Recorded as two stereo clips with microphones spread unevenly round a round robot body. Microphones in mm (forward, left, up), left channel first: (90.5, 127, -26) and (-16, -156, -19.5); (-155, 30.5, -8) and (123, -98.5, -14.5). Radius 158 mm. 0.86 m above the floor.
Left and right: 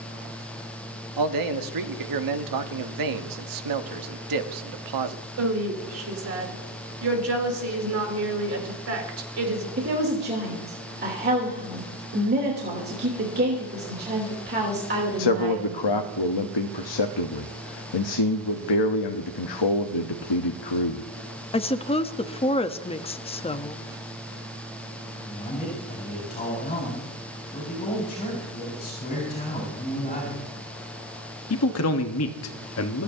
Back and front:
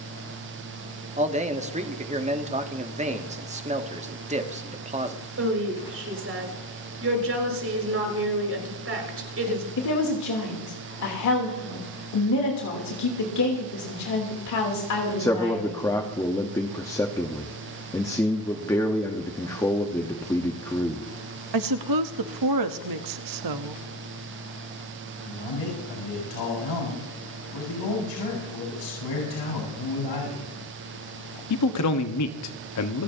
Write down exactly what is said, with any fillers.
All day in the street, you could hear men talking of veins and smelters and dips and deposits. Believe, she said, your jealousy is not merely a defect, it is... If there was a giant, a hellhound, a minotaur to keep the gate of this enchanted palace, I would have... Several of the craft were limping perceptibly and seemed but barely under the control of their depleted crew. I suppose the forest makes it so. It can be a tall elm, or the old church with its square tower hanging out. People could only meet and look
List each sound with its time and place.
1.2 s a man speaking: 95° right, 1.3 m
5.4 s a woman speaking: 70° right, 5 m
9.8 s a woman speaking: 170° right, 3 m
15.2 s a man speaking: 75° left, 1.0 m
21.5 s a woman speaking: straight ahead, 0.9 m
25.2 s a man speaking: 140° left, 5.5 m
31.5 s a man speaking: 115° left, 1.1 m